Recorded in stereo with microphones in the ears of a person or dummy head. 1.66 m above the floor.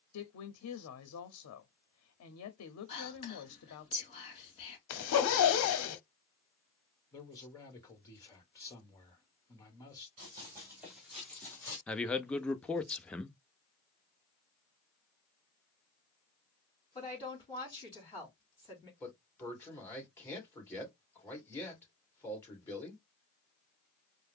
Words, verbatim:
Dick winked his eyes also, and yet they looked Welcome rather moist about to our fair. There was a radical defect somewhere, and I must... Have you had good reports of him? But I don't want you to help, said Mick. But, Bertram, I can't forget quite yet, faltered Billy.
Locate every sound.
0.1 s a woman speaking: 80° left, 0.7 m
2.9 s whispering: 30° left (ahead or behind), 2.5 m
4.9 s a zipper: 70° left (ahead or behind), 0.7 m
7.1 s a man speaking: 15° left (ahead or behind), 1.8 m
10.2 s running footsteps: 25° right (ahead or behind), 1.9 m; by 11.8 s 15° left (ahead or behind), 2.5 m
11.9 s a man speaking: 5° left (ahead or behind), 0.5 m
16.9 s a woman speaking: 20° left (ahead or behind), 3.5 m
19.0 s a man speaking: 10° left (ahead or behind), 2.5 m